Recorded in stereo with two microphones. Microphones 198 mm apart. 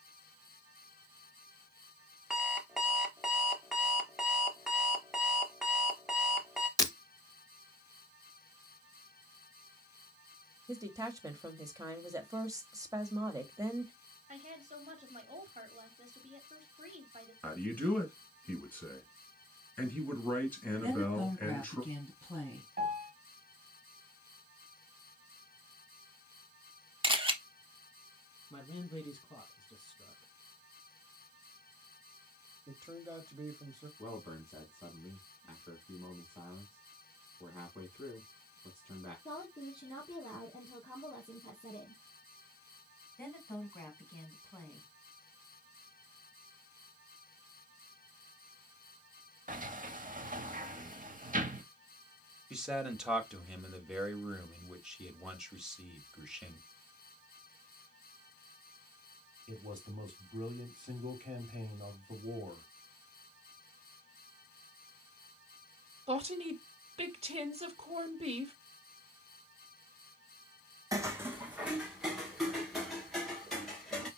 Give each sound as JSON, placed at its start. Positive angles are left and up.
{"t": 2.3, "sound": "an alarm clock", "side_deg": -5, "distance_m": 0.9}
{"t": 6.8, "sound": "breaking glass", "side_deg": 20, "distance_m": 0.8}
{"t": 10.7, "sound": "a woman speaking", "side_deg": -15, "distance_m": 0.9}
{"t": 14.3, "sound": "a woman speaking", "side_deg": -40, "distance_m": 1.9}
{"t": 17.4, "sound": "a man speaking", "side_deg": 10, "distance_m": 2.5}
{"t": 20.8, "sound": "a woman speaking", "side_deg": 10, "distance_m": 4.5}
{"t": 22.8, "sound": "a piano", "side_deg": -55, "distance_m": 1.1}
{"t": 27.0, "sound": "a camera shutter", "side_deg": -25, "distance_m": 0.8}
{"t": 28.5, "sound": "a man speaking", "side_deg": 20, "distance_m": 2.5}
{"t": 32.7, "sound": "a man speaking", "side_deg": -15, "distance_m": 1.1}
{"t": 34.0, "sound": "a man speaking", "side_deg": 5, "distance_m": 2.5}
{"t": 39.2, "sound": "a woman speaking", "side_deg": 20, "distance_m": 3.5}
{"t": 43.2, "sound": "a woman speaking", "side_deg": 10, "distance_m": 2.0}
{"t": 49.5, "sound": "a sliding door", "side_deg": -45, "distance_m": 0.6}
{"t": 52.5, "sound": "a man speaking", "side_deg": -5, "distance_m": 1.0}
{"t": 59.5, "sound": "a man speaking", "side_deg": -45, "distance_m": 1.7}
{"t": 66.1, "sound": "a woman speaking", "side_deg": -35, "distance_m": 1.0}
{"t": 70.9, "sound": "footsteps", "side_deg": -20, "distance_m": 0.8}